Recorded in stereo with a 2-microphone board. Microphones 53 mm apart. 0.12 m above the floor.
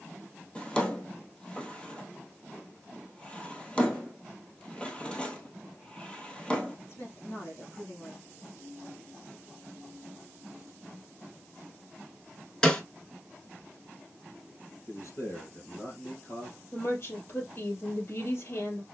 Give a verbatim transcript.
Smith nodded approvingly. It was there that Monotony caused... The merchant put these into Beauty's hand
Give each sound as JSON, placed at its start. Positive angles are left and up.
{"t": 0.6, "sound": "a drawer", "side_deg": 20, "distance_m": 0.9}
{"t": 6.9, "sound": "a woman speaking", "side_deg": 60, "distance_m": 3.0}
{"t": 12.6, "sound": "a snare drum", "side_deg": 15, "distance_m": 1.0}
{"t": 14.9, "sound": "a man speaking", "side_deg": 65, "distance_m": 2.5}
{"t": 16.7, "sound": "a woman speaking", "side_deg": 45, "distance_m": 3.5}